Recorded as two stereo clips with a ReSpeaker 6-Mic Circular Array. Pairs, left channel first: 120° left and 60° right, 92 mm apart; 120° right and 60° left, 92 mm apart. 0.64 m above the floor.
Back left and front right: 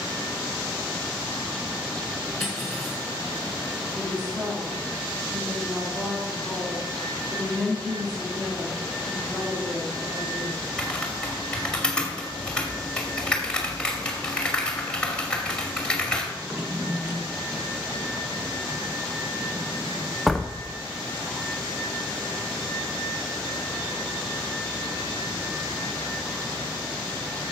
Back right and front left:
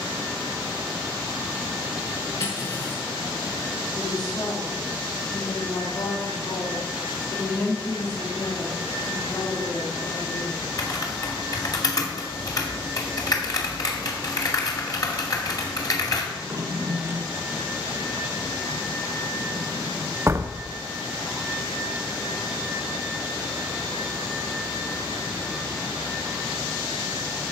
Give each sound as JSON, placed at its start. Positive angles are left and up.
{"t": 2.4, "sound": "cutlery clinking", "azimuth_deg": -150, "distance_m": 5.5}
{"t": 4.0, "sound": "a woman speaking", "azimuth_deg": -150, "distance_m": 6.0}
{"t": 10.8, "sound": "typing on a keyboard", "azimuth_deg": -160, "distance_m": 2.0}
{"t": 16.4, "sound": "a drawer", "azimuth_deg": 5, "distance_m": 1.8}
{"t": 20.3, "sound": "a door slam", "azimuth_deg": 30, "distance_m": 0.7}